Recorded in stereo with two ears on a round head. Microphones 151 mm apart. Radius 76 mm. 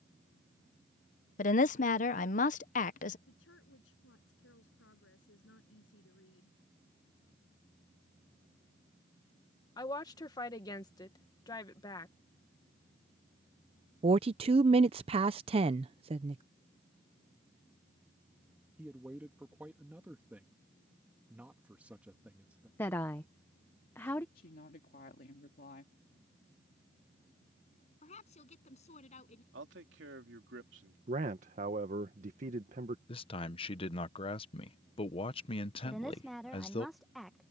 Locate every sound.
1.4 s a woman speaking: 45° left (ahead or behind)
3.3 s a woman speaking: 85° left
9.8 s a woman speaking: 25° left (ahead or behind)
14.0 s a woman speaking: 35° right (ahead or behind)
18.8 s a man speaking: 10° right (ahead or behind)
22.8 s a woman speaking: 15° left (ahead or behind)
24.4 s a woman speaking: 55° left (ahead or behind)
28.0 s a woman speaking: 40° left (ahead or behind)
29.5 s a man speaking: 80° right
31.1 s a man speaking: 45° right (ahead or behind)
33.1 s a man speaking: 35° left (ahead or behind)
35.9 s a woman speaking: centre (ahead or behind)